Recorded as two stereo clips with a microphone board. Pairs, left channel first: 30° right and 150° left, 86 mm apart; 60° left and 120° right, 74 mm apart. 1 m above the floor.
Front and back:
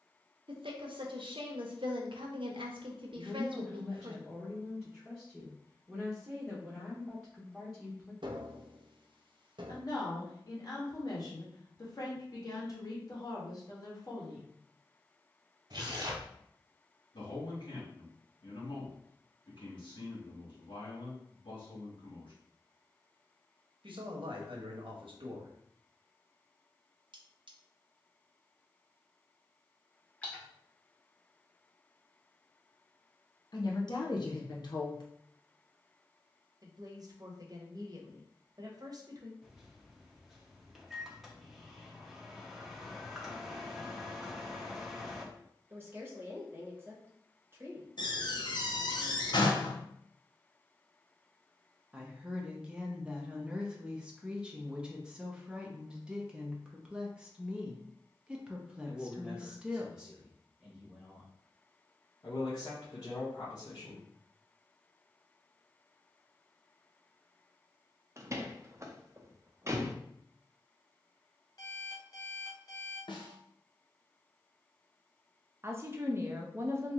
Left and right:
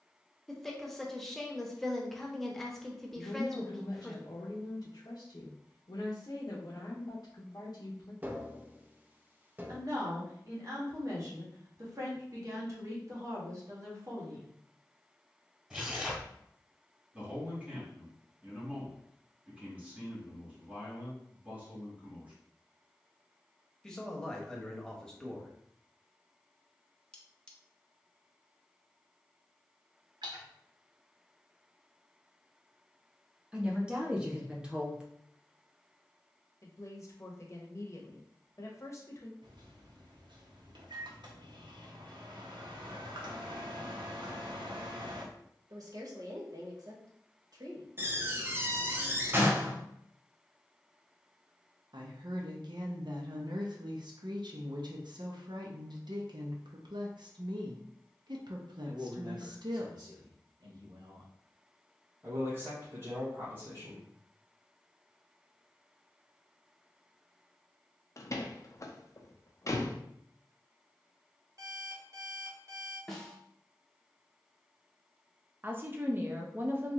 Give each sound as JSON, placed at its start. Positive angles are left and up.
{"t": 0.5, "sound": "a woman speaking", "azimuth_deg": 145, "distance_m": 0.8}
{"t": 3.1, "sound": "a woman speaking", "azimuth_deg": 60, "distance_m": 1.0}
{"t": 8.2, "sound": "tapping", "azimuth_deg": 170, "distance_m": 0.5}
{"t": 9.7, "sound": "a woman speaking", "azimuth_deg": -75, "distance_m": 1.4}
{"t": 15.7, "sound": "tearing paper", "azimuth_deg": 165, "distance_m": 1.3}
{"t": 17.1, "sound": "a man speaking", "azimuth_deg": -45, "distance_m": 1.8}
{"t": 23.8, "sound": "a man speaking", "azimuth_deg": 140, "distance_m": 1.0}
{"t": 27.1, "sound": "cutlery clinking", "azimuth_deg": 140, "distance_m": 0.6}
{"t": 30.2, "sound": "a splash", "azimuth_deg": -105, "distance_m": 1.2}
{"t": 33.5, "sound": "a woman speaking", "azimuth_deg": -45, "distance_m": 0.9}
{"t": 36.6, "sound": "a woman speaking", "azimuth_deg": 110, "distance_m": 0.8}
{"t": 39.4, "sound": "a microwave", "azimuth_deg": -125, "distance_m": 0.8}
{"t": 45.7, "sound": "a woman speaking", "azimuth_deg": -150, "distance_m": 1.0}
{"t": 48.0, "sound": "a door slam", "azimuth_deg": -60, "distance_m": 0.6}
{"t": 51.9, "sound": "a woman speaking", "azimuth_deg": -130, "distance_m": 0.6}
{"t": 58.9, "sound": "a man speaking", "azimuth_deg": -115, "distance_m": 1.3}
{"t": 62.2, "sound": "a man speaking", "azimuth_deg": -65, "distance_m": 1.1}
{"t": 68.2, "sound": "a door slam", "azimuth_deg": 100, "distance_m": 0.5}
{"t": 71.6, "sound": "an alarm clock", "azimuth_deg": -70, "distance_m": 1.3}
{"t": 73.1, "sound": "a snare drum", "azimuth_deg": -25, "distance_m": 0.8}
{"t": 75.6, "sound": "a woman speaking", "azimuth_deg": -165, "distance_m": 0.6}